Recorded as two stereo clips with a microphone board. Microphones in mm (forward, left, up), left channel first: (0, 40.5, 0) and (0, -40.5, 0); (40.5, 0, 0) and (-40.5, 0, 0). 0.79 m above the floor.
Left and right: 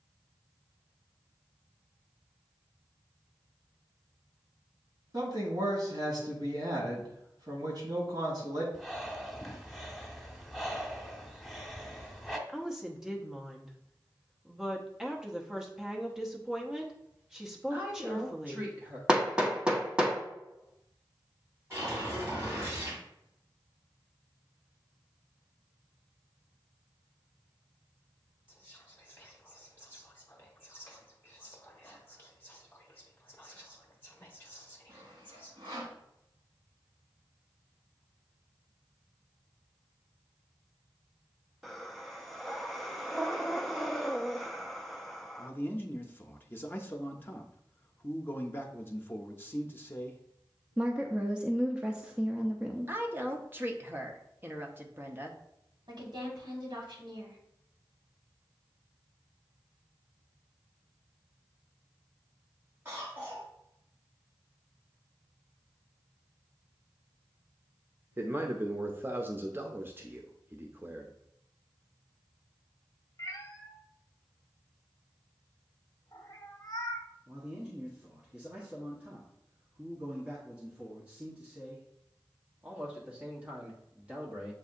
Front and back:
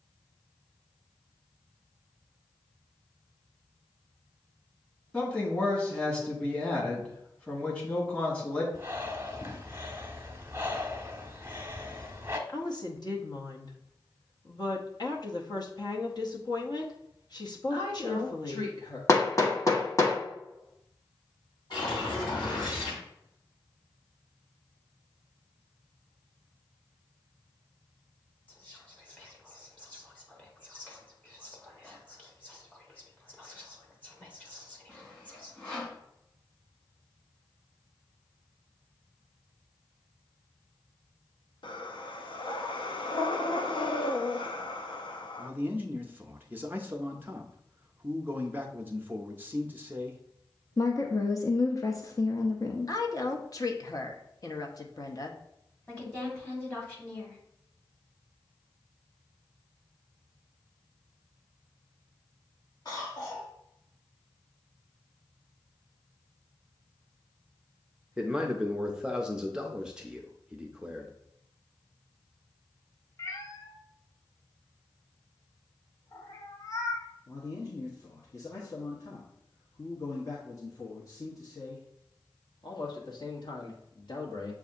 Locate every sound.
5.1 s a man speaking: 75° right, 1.6 m
8.7 s breathing: straight behind, 0.7 m
12.5 s a woman speaking: 10° right, 0.9 m
17.7 s a woman speaking: 20° right, 1.4 m
19.1 s hammering: 20° right, 0.9 m
21.7 s a whoosh: 35° right, 2.5 m
28.5 s whispering: 55° left, 1.0 m
34.9 s sawing: 75° right, 1.6 m
41.6 s breathing: straight ahead, 0.5 m
45.4 s a man speaking: 130° left, 0.5 m
50.8 s a woman speaking: 15° right, 0.6 m
52.9 s a woman speaking: 30° right, 0.7 m
55.9 s a woman speaking: 65° right, 1.8 m
62.9 s a cough: 25° right, 1.4 m
68.2 s a man speaking: 110° right, 0.5 m
73.2 s a cat meowing: 50° left, 0.8 m
77.3 s a man speaking: 20° right, 0.9 m
82.6 s a man speaking: 15° right, 1.2 m